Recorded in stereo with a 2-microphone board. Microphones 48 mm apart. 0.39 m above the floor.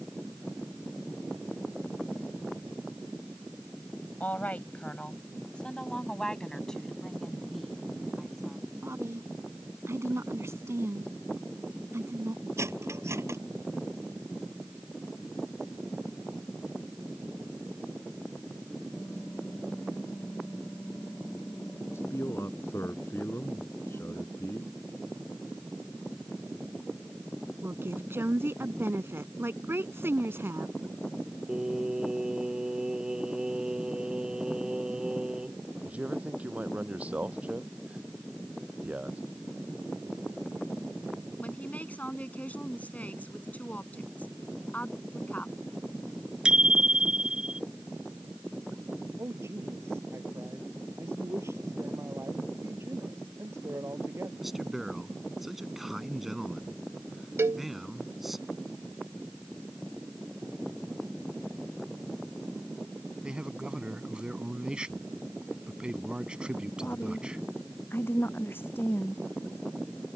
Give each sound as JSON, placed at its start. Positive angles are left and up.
{"t": 4.2, "sound": "a woman speaking", "side_deg": 40}
{"t": 8.8, "sound": "a woman speaking", "side_deg": -70}
{"t": 12.6, "sound": "cutlery clinking", "side_deg": -75}
{"t": 18.9, "sound": "typing on a keyboard", "side_deg": 50}
{"t": 21.9, "sound": "a man speaking", "side_deg": 65}
{"t": 27.6, "sound": "a woman speaking", "side_deg": -55}
{"t": 31.5, "sound": "singing", "side_deg": -20}
{"t": 35.9, "sound": "a man speaking", "side_deg": -30}
{"t": 41.4, "sound": "a woman speaking", "side_deg": 30}
{"t": 46.5, "sound": "a bicycle bell", "side_deg": -20}
{"t": 49.2, "sound": "a man speaking", "side_deg": -70}
{"t": 54.4, "sound": "a man speaking", "side_deg": -5}
{"t": 57.4, "sound": "a cowbell", "side_deg": -75}
{"t": 63.2, "sound": "a man speaking", "side_deg": -20}
{"t": 66.8, "sound": "a woman speaking", "side_deg": 50}